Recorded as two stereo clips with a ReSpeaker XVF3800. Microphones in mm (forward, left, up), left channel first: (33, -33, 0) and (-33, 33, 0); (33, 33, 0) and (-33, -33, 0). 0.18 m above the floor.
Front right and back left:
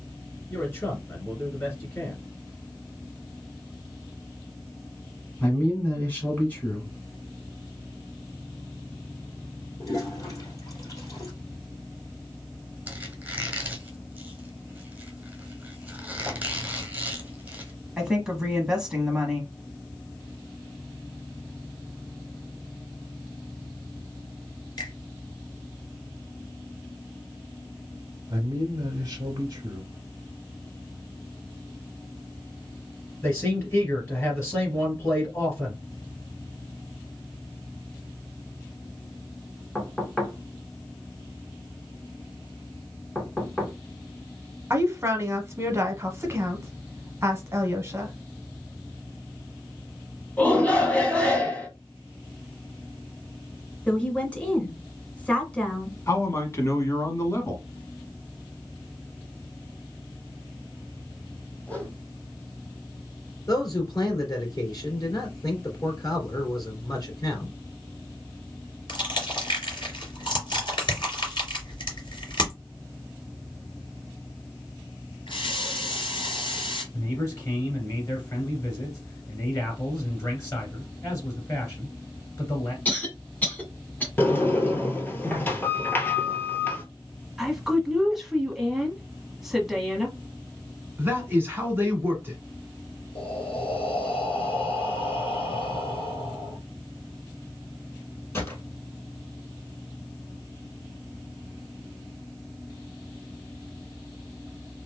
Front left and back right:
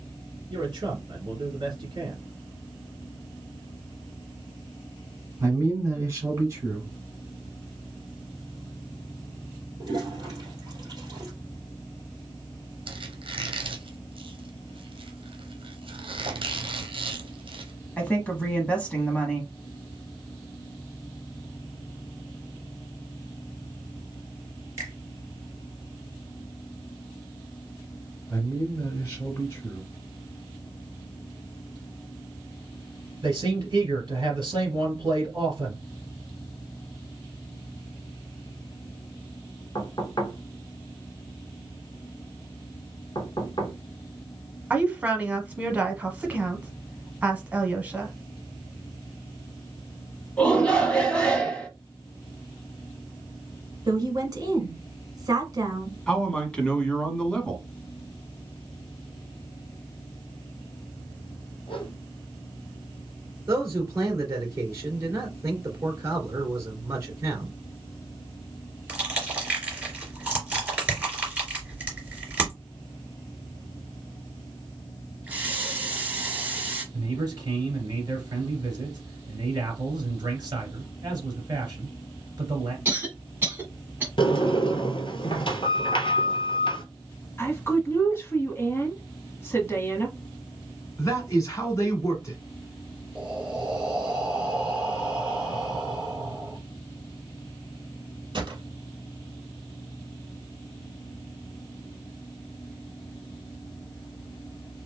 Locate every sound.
0.5 s a man speaking: 105° right, 2.5 m
5.4 s a man speaking: 100° right, 1.9 m
9.8 s a toilet flushing: 95° right, 2 m
12.9 s a squeak: 150° right, 0.8 m
18.0 s a woman speaking: 75° left, 1.0 m
24.8 s a finger snap: 80° right, 1.8 m
28.3 s a man speaking: 100° left, 1.7 m
33.2 s a man speaking: 100° right, 2.5 m
39.8 s knocking: 35° left, 1.2 m
44.7 s a woman speaking: 165° left, 1.1 m
50.4 s a shout: 5° right, 1.3 m
53.9 s a woman speaking: 115° right, 1.4 m
56.1 s a man speaking: 25° right, 1.2 m
61.7 s a whoosh: 30° left, 1.2 m
63.5 s a man speaking: 80° right, 2.5 m
68.9 s crushing: 65° right, 2.5 m
75.3 s a running tap: 65° right, 2.5 m
76.9 s a man speaking: 95° right, 2.5 m
82.8 s a cough: 95° right, 1.6 m
84.2 s a sliding door: 25° left, 0.9 m
87.4 s a woman speaking: 55° left, 1.3 m
91.0 s a man speaking: 80° left, 1.7 m
93.2 s breathing: 55° right, 1.5 m
98.3 s a gunshot: 105° right, 2.5 m